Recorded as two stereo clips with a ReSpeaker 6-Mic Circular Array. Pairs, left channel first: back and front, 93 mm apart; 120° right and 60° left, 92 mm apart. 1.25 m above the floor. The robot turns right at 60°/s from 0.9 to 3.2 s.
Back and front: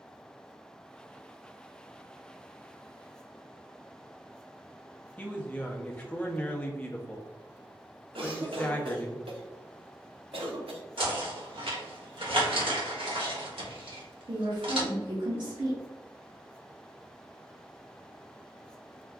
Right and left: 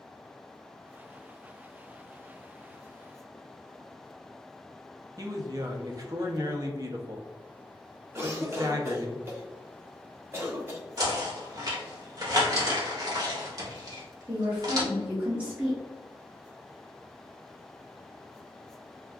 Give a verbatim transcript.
He was young, extraordinarily beautiful, but he staggered. You were frightened, you couldn't speak.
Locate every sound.
5.2 s a man speaking: 110° left, 0.6 m
8.2 s a cough: straight ahead, 0.9 m
11.0 s knocking: 15° left, 1.0 m
14.3 s a woman speaking: 10° right, 0.8 m